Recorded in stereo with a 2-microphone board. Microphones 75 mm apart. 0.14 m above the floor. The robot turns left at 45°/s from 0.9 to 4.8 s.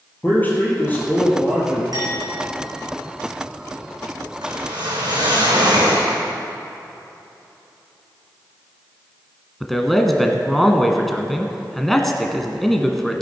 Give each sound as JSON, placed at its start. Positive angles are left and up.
{"t": 0.2, "sound": "a man speaking", "azimuth_deg": 25, "distance_m": 3.5}
{"t": 1.9, "sound": "a clink", "side_deg": -60, "distance_m": 6.0}
{"t": 4.4, "sound": "a whoosh", "side_deg": -65, "distance_m": 5.0}
{"t": 9.6, "sound": "a man speaking", "side_deg": 0, "distance_m": 1.5}